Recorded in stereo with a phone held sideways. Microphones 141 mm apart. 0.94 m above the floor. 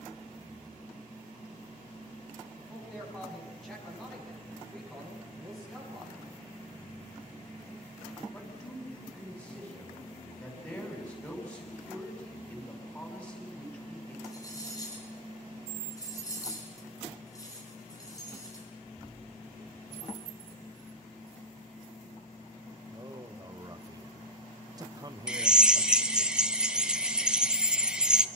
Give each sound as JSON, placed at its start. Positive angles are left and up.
{"t": 2.6, "sound": "a man speaking", "side_deg": 5, "distance_m": 9.5}
{"t": 8.3, "sound": "a man speaking", "side_deg": 20, "distance_m": 5.0}
{"t": 14.2, "sound": "cutlery clinking", "side_deg": 25, "distance_m": 5.5}
{"t": 18.8, "sound": "an explosion", "side_deg": 20, "distance_m": 0.8}
{"t": 22.9, "sound": "a man speaking", "side_deg": -25, "distance_m": 1.2}
{"t": 25.3, "sound": "a drill", "side_deg": -5, "distance_m": 0.9}